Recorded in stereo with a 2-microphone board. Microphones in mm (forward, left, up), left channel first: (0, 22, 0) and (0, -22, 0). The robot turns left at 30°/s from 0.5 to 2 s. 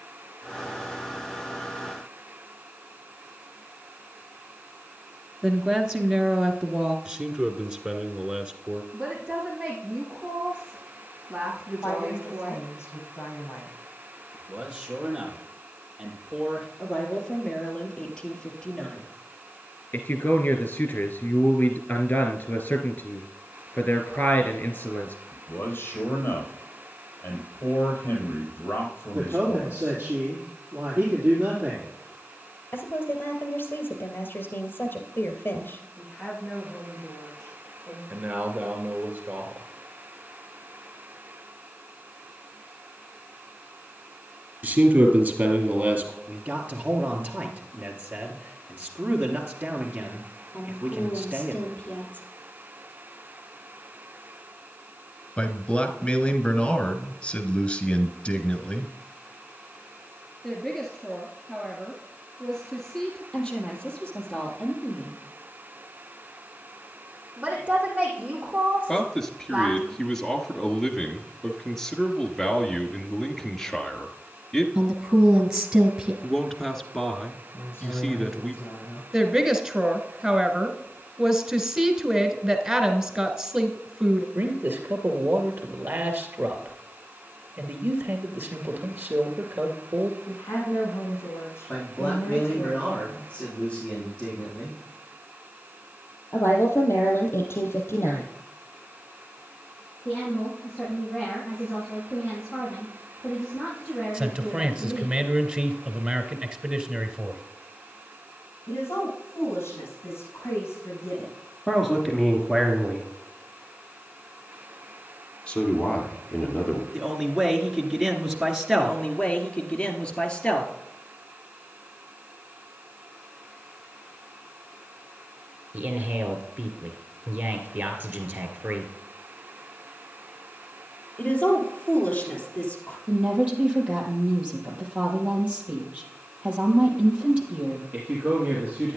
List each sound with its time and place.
5.4 s a woman speaking: 20° right (ahead or behind), 1.3 m
7.0 s a man speaking: 20° right (ahead or behind), 1.1 m
8.9 s a woman speaking: 15° right (ahead or behind), 6 m
11.8 s a woman speaking: 65° left (ahead or behind), 4.5 m
14.3 s a man speaking: 20° right (ahead or behind), 3.5 m
16.8 s a woman speaking: 20° left (ahead or behind), 3 m
19.9 s a man speaking: 45° left (ahead or behind), 2 m
25.3 s a man speaking: 55° left (ahead or behind), 3.5 m
29.1 s a man speaking: 45° right (ahead or behind), 3 m
32.7 s a woman speaking: 50° left (ahead or behind), 2 m
36.0 s a woman speaking: 10° left (ahead or behind), 6 m
38.1 s a man speaking: 45° right (ahead or behind), 2 m
44.6 s a man speaking: 45° right (ahead or behind), 2.5 m
46.3 s a man speaking: 40° right (ahead or behind), 2.5 m
50.5 s a woman speaking: 30° left (ahead or behind), 3 m
55.4 s a man speaking: 25° left (ahead or behind), 1.2 m
60.4 s a woman speaking: 10° left (ahead or behind), 1.7 m
63.3 s a woman speaking: 15° left (ahead or behind), 3.5 m
67.4 s a woman speaking: 30° right (ahead or behind), 5 m
68.9 s a man speaking: 10° left (ahead or behind), 1.4 m
74.8 s a woman speaking: 25° right (ahead or behind), 1.3 m
76.2 s a man speaking: 5° left (ahead or behind), 1.1 m
77.5 s a man speaking: 55° left (ahead or behind), 3 m
79.1 s a woman speaking: 15° right (ahead or behind), 1.2 m
84.3 s a man speaking: 55° right (ahead or behind), 2 m
90.3 s a woman speaking: 65° left (ahead or behind), 5 m
91.7 s a man speaking: 30° left (ahead or behind), 5 m
96.3 s a woman speaking: 70° left (ahead or behind), 3.5 m
100.0 s a woman speaking: 15° left (ahead or behind), 5.5 m
104.1 s a man speaking: 25° right (ahead or behind), 1.3 m
108.7 s a woman speaking: 65° left (ahead or behind), 5.5 m
111.7 s a man speaking: centre (ahead or behind), 1.7 m
115.5 s a man speaking: 25° left (ahead or behind), 2.5 m
116.9 s a man speaking: 15° right (ahead or behind), 1.8 m
118.8 s a man speaking: 25° left (ahead or behind), 1.7 m
125.7 s a man speaking: 45° right (ahead or behind), 1.6 m
131.2 s a woman speaking: 30° left (ahead or behind), 3 m
133.1 s a woman speaking: 30° right (ahead or behind), 3.5 m
137.9 s a man speaking: 40° right (ahead or behind), 3 m